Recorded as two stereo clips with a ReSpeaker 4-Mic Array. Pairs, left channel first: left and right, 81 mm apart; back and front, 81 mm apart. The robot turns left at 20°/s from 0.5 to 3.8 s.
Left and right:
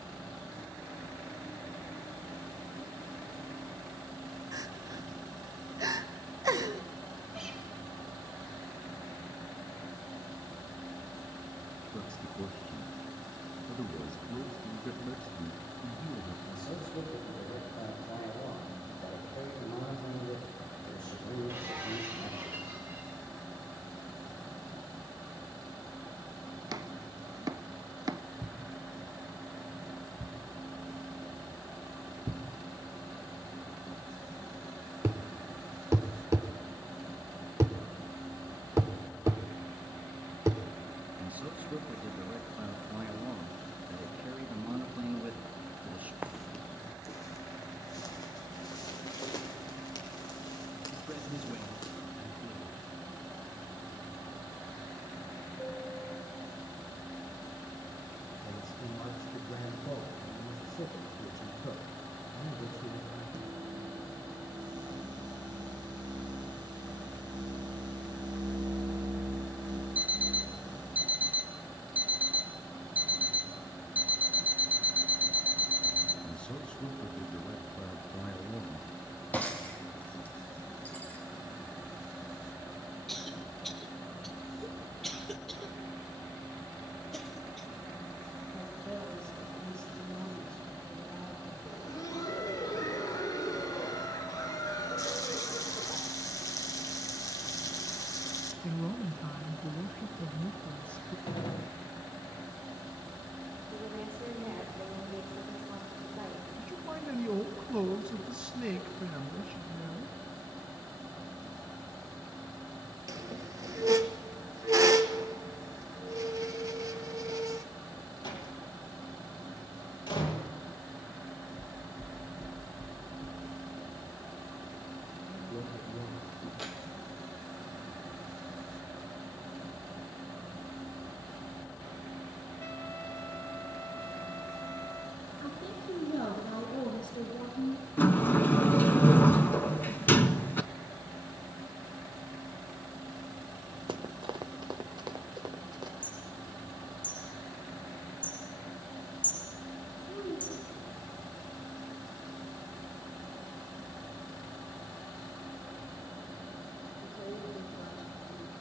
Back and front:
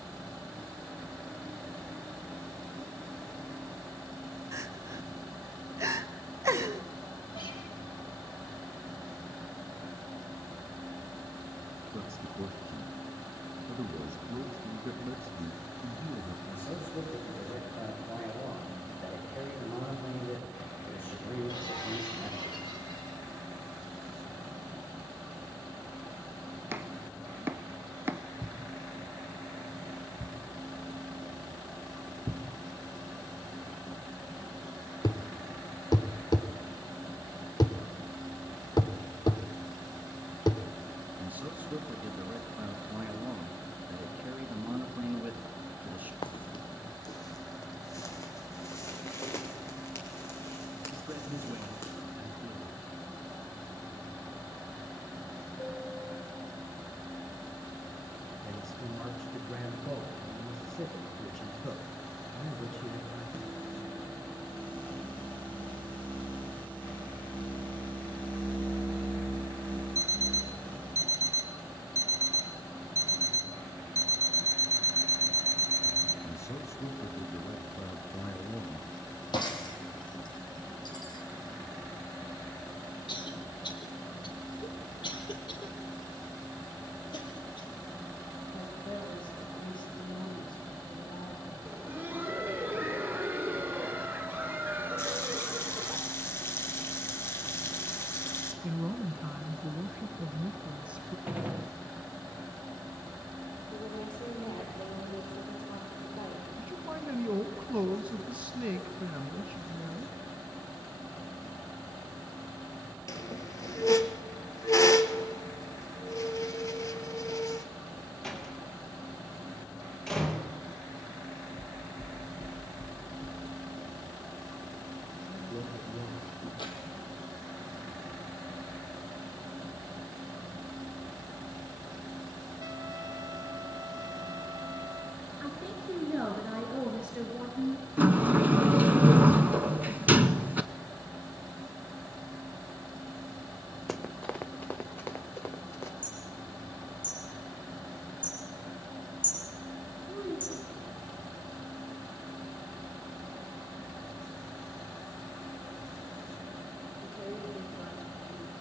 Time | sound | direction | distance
4.5 | crying | 50° right | 0.9 m
7.3 | a guitar | 170° right | 4 m
11.9 | a man speaking | 25° left | 1.3 m
16.4 | a man speaking | 115° left | 7.5 m
21.5 | breaking glass | 150° right | 8 m
26.7 | chopping | 60° right | 0.8 m
28.4 | a thud | 60° right | 1.8 m
35.0 | a thud | 145° right | 1.1 m
41.2 | a man speaking | 45° right | 1.7 m
46.2 | footsteps | 155° right | 0.6 m
50.9 | a man speaking | 25° right | 1.6 m
55.6 | a piano | 165° left | 5 m
58.4 | a man speaking | 100° left | 2.5 m
63.3 | a microwave | 110° right | 2.5 m
70.0 | an alarm clock | 30° right | 0.7 m
76.2 | a man speaking | 160° left | 1.3 m
79.3 | breaking glass | 160° left | 3.5 m
83.1 | a cough | 175° left | 4 m
88.5 | a woman speaking | 170° left | 8.5 m
91.7 | laughter | 65° left | 3 m
95.0 | a running tap | 130° left | 1.7 m
98.6 | a woman speaking | 50° left | 1.3 m
101.3 | a gunshot | 70° left | 1.2 m
103.7 | a woman speaking | 155° right | 8.5 m
106.6 | a man speaking | 40° right | 1.6 m
113.1 | a squeak | 135° right | 1.2 m
118.2 | a door slam | 100° left | 3.5 m
121.6 | knocking | 130° left | 4.5 m
125.2 | a man speaking | 150° left | 6 m
126.6 | keys jangling | 175° right | 3 m
132.6 | a trumpet | 35° left | 1.1 m
135.4 | a woman speaking | 80° left | 6.5 m
138.0 | a sliding door | 50° left | 0.8 m
143.9 | running footsteps | 90° right | 0.6 m
146.0 | hammering | 70° left | 5 m
150.1 | a child speaking | 115° left | 8.5 m
157.0 | a woman speaking | 110° left | 5.5 m